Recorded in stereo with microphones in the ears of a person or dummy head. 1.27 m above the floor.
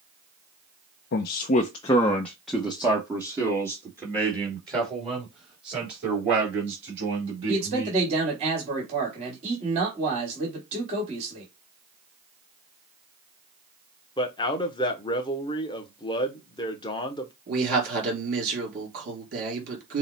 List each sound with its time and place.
1.1 s a man speaking: 65° left (ahead or behind), 0.5 m; by 8.0 s 30° right (ahead or behind), 3.5 m
7.5 s a man speaking: 35° right (ahead or behind), 2 m
14.2 s a man speaking: 25° left (ahead or behind), 0.7 m
17.5 s a man speaking: 50° right (ahead or behind), 3 m